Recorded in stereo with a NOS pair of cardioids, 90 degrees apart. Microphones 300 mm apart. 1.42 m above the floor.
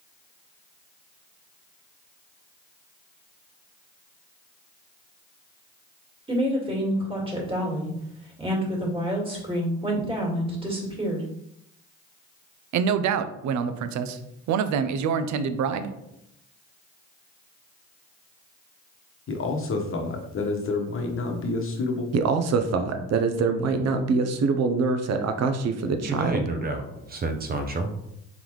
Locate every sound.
6.3 s a woman speaking: 15° right, 1.9 m
12.7 s a man speaking: 70° right, 0.5 m
19.3 s a man speaking: 45° left, 1.1 m
22.1 s a man speaking: 60° right, 0.7 m
26.0 s a man speaking: 30° right, 0.6 m